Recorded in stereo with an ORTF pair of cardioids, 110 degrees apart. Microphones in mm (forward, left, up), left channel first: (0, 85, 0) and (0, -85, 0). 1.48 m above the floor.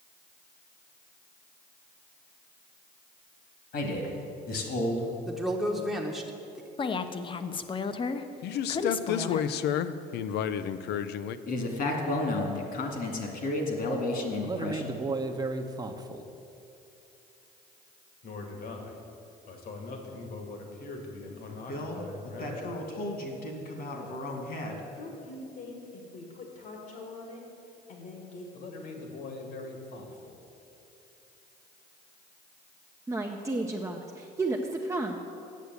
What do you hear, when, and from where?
3.7 s a man speaking: 65° left, 2.5 m
5.3 s a woman speaking: straight ahead, 1.0 m
6.8 s a woman speaking: 30° left, 0.7 m
8.4 s a man speaking: 70° left, 0.5 m
11.5 s a man speaking: 55° left, 2 m
14.4 s a man speaking: 25° right, 0.8 m
18.2 s a man speaking: 55° left, 1.8 m
21.7 s a man speaking: 60° left, 2 m
25.0 s a woman speaking: 65° left, 1.9 m
28.5 s a man speaking: 65° left, 2 m
33.1 s a woman speaking: 15° right, 0.7 m